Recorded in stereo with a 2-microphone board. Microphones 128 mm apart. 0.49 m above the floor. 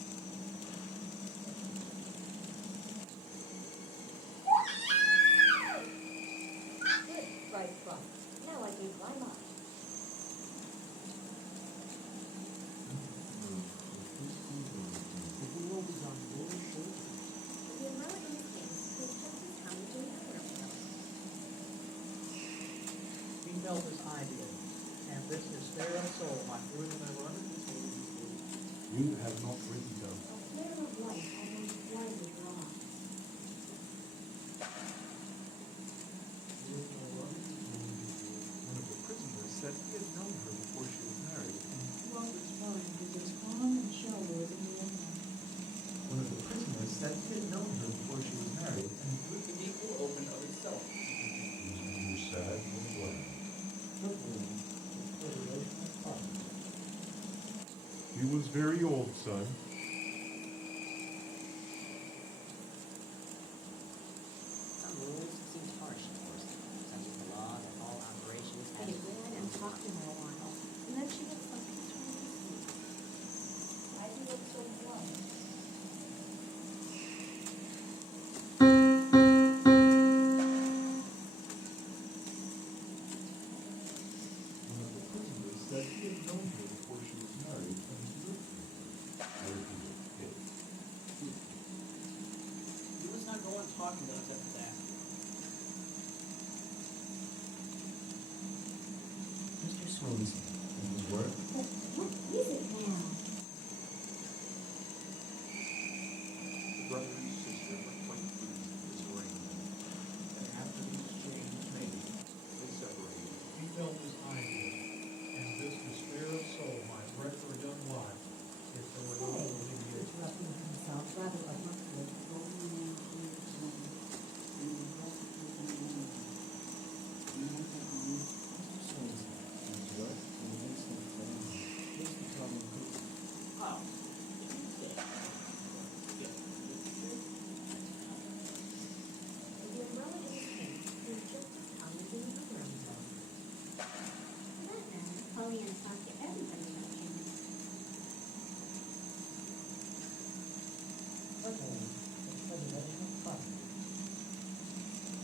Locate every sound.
4.5 s a baby crying: 60° left (ahead or behind), 2.5 m
7.1 s a woman speaking: 35° right (ahead or behind), 1.3 m
12.8 s a man speaking: 75° left (ahead or behind), 2.5 m
15.4 s a man speaking: 25° right (ahead or behind), 0.9 m
17.7 s a woman speaking: 20° left (ahead or behind), 1.1 m
23.4 s a man speaking: 20° right (ahead or behind), 1.1 m
26.7 s a man speaking: 5° right (ahead or behind), 1.0 m
28.9 s a man speaking: 25° right (ahead or behind), 0.7 m
30.3 s a woman speaking: 55° left (ahead or behind), 4 m
36.6 s a man speaking: 60° left (ahead or behind), 3 m
38.6 s a man speaking: centre (ahead or behind), 0.7 m
42.0 s a woman speaking: 40° right (ahead or behind), 1.3 m
46.1 s a man speaking: 25° right (ahead or behind), 1.7 m
49.5 s a man speaking: 60° left (ahead or behind), 2 m
51.6 s a man speaking: 50° left (ahead or behind), 2.5 m
54.0 s a man speaking: 55° left (ahead or behind), 2.5 m
58.1 s a man speaking: 10° right (ahead or behind), 0.7 m
64.8 s a man speaking: 35° left (ahead or behind), 0.8 m
68.8 s a woman speaking: 5° right (ahead or behind), 0.8 m
73.9 s a woman speaking: 50° right (ahead or behind), 2.0 m
78.6 s a piano: 30° left (ahead or behind), 0.8 m
84.7 s a man speaking: 70° left (ahead or behind), 2 m
89.4 s a man speaking: 45° left (ahead or behind), 2.5 m
93.0 s a man speaking: 60° left (ahead or behind), 1.3 m
99.6 s a man speaking: 20° left (ahead or behind), 1.8 m
101.5 s a woman speaking: 60° left (ahead or behind), 3.5 m
106.8 s a man speaking: 40° right (ahead or behind), 1.1 m
113.5 s a man speaking: 60° left (ahead or behind), 3 m
119.0 s a woman speaking: 40° right (ahead or behind), 1.0 m
122.2 s a woman speaking: 50° left (ahead or behind), 3 m
128.6 s a man speaking: 45° left (ahead or behind), 4 m
133.6 s a man speaking: 45° left (ahead or behind), 1.2 m
139.6 s a woman speaking: 65° left (ahead or behind), 3.5 m
144.6 s a woman speaking: 75° left (ahead or behind), 3.5 m
151.4 s a man speaking: 60° left (ahead or behind), 2.5 m